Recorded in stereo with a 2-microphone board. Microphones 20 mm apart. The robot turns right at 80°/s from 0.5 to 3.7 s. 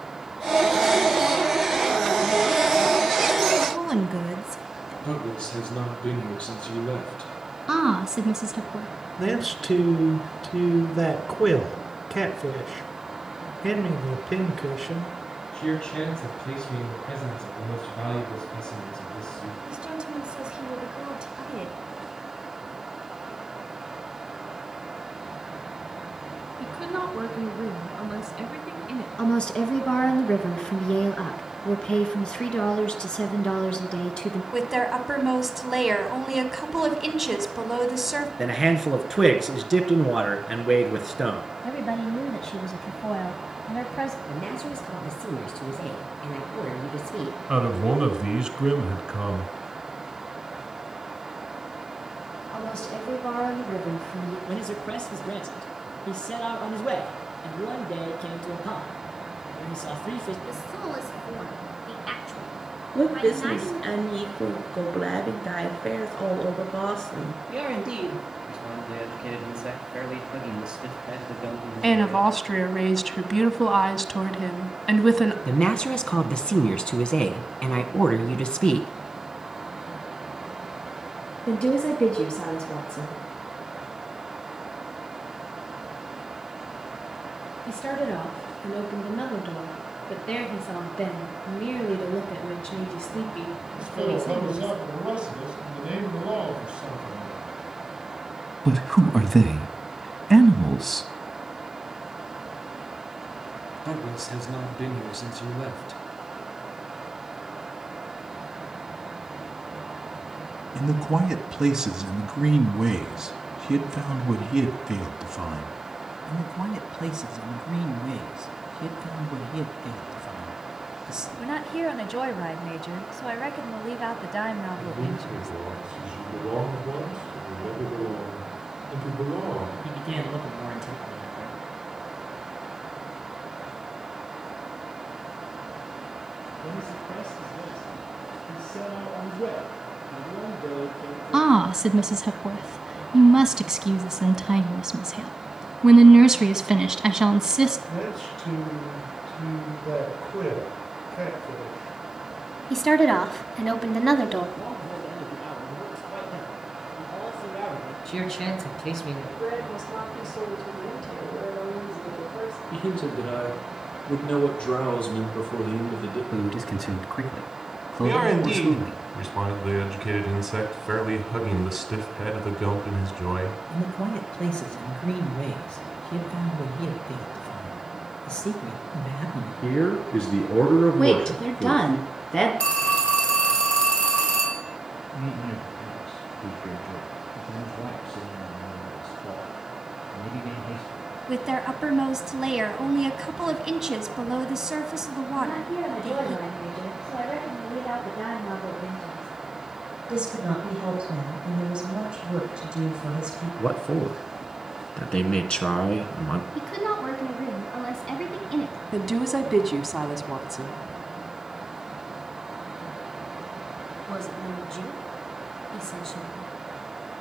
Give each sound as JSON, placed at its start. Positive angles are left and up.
{"t": 3.6, "sound": "a woman speaking", "side_deg": -10, "distance_m": 1.6}
{"t": 5.0, "sound": "a man speaking", "side_deg": 75, "distance_m": 5.5}
{"t": 7.7, "sound": "a woman speaking", "side_deg": -20, "distance_m": 1.7}
{"t": 9.2, "sound": "a man speaking", "side_deg": 10, "distance_m": 1.5}
{"t": 15.5, "sound": "a man speaking", "side_deg": 45, "distance_m": 5.5}
{"t": 19.7, "sound": "a woman speaking", "side_deg": -55, "distance_m": 2.0}
{"t": 26.6, "sound": "a woman speaking", "side_deg": -20, "distance_m": 2.0}
{"t": 29.2, "sound": "a woman speaking", "side_deg": 60, "distance_m": 2.5}
{"t": 34.5, "sound": "a woman speaking", "side_deg": -15, "distance_m": 1.5}
{"t": 38.4, "sound": "a man speaking", "side_deg": 0, "distance_m": 2.5}
{"t": 41.6, "sound": "a woman speaking", "side_deg": 30, "distance_m": 1.2}
{"t": 44.3, "sound": "a woman speaking", "side_deg": 45, "distance_m": 3.5}
{"t": 47.5, "sound": "a man speaking", "side_deg": -35, "distance_m": 1.8}
{"t": 52.5, "sound": "a woman speaking", "side_deg": 80, "distance_m": 8.5}
{"t": 54.5, "sound": "a man speaking", "side_deg": 65, "distance_m": 3.0}
{"t": 60.5, "sound": "a woman speaking", "side_deg": 5, "distance_m": 3.0}
{"t": 63.0, "sound": "a woman speaking", "side_deg": 30, "distance_m": 2.5}
{"t": 67.5, "sound": "a man speaking", "side_deg": -35, "distance_m": 4.0}
{"t": 71.8, "sound": "a woman speaking", "side_deg": 5, "distance_m": 1.2}
{"t": 75.5, "sound": "a woman speaking", "side_deg": 50, "distance_m": 1.6}
{"t": 81.5, "sound": "a woman speaking", "side_deg": 65, "distance_m": 4.0}
{"t": 87.7, "sound": "a woman speaking", "side_deg": 70, "distance_m": 4.5}
{"t": 93.7, "sound": "a man speaking", "side_deg": -50, "distance_m": 5.0}
{"t": 98.7, "sound": "a man speaking", "side_deg": 5, "distance_m": 1.0}
{"t": 103.8, "sound": "a man speaking", "side_deg": 0, "distance_m": 1.4}
{"t": 110.8, "sound": "a man speaking", "side_deg": -25, "distance_m": 1.2}
{"t": 116.3, "sound": "a man speaking", "side_deg": -30, "distance_m": 1.1}
{"t": 121.4, "sound": "a woman speaking", "side_deg": 15, "distance_m": 1.1}
{"t": 124.8, "sound": "a man speaking", "side_deg": -40, "distance_m": 6.0}
{"t": 129.8, "sound": "a man speaking", "side_deg": -10, "distance_m": 3.0}
{"t": 136.6, "sound": "a man speaking", "side_deg": 60, "distance_m": 3.0}
{"t": 141.3, "sound": "a woman speaking", "side_deg": -25, "distance_m": 1.4}
{"t": 147.9, "sound": "a man speaking", "side_deg": 20, "distance_m": 9.5}
{"t": 152.7, "sound": "a woman speaking", "side_deg": 10, "distance_m": 1.6}
{"t": 154.6, "sound": "a man speaking", "side_deg": 25, "distance_m": 3.5}
{"t": 158.1, "sound": "a man speaking", "side_deg": 25, "distance_m": 2.5}
{"t": 159.4, "sound": "a woman speaking", "side_deg": 15, "distance_m": 7.5}
{"t": 162.7, "sound": "a man speaking", "side_deg": 75, "distance_m": 6.0}
{"t": 166.3, "sound": "a man speaking", "side_deg": 15, "distance_m": 1.5}
{"t": 168.0, "sound": "a man speaking", "side_deg": -5, "distance_m": 1.7}
{"t": 173.7, "sound": "a man speaking", "side_deg": 70, "distance_m": 3.5}
{"t": 179.6, "sound": "a man speaking", "side_deg": 60, "distance_m": 2.5}
{"t": 181.0, "sound": "a woman speaking", "side_deg": 40, "distance_m": 3.0}
{"t": 182.6, "sound": "a phone ringing", "side_deg": 75, "distance_m": 4.0}
{"t": 185.1, "sound": "a man speaking", "side_deg": 30, "distance_m": 3.0}
{"t": 191.3, "sound": "a woman speaking", "side_deg": -20, "distance_m": 1.8}
{"t": 195.4, "sound": "a woman speaking", "side_deg": 80, "distance_m": 5.5}
{"t": 200.1, "sound": "a woman speaking", "side_deg": -50, "distance_m": 8.5}
{"t": 203.6, "sound": "a man speaking", "side_deg": 55, "distance_m": 1.8}
{"t": 206.6, "sound": "a woman speaking", "side_deg": 30, "distance_m": 1.5}
{"t": 208.9, "sound": "a woman speaking", "side_deg": -5, "distance_m": 1.2}
{"t": 214.1, "sound": "a woman speaking", "side_deg": 30, "distance_m": 2.5}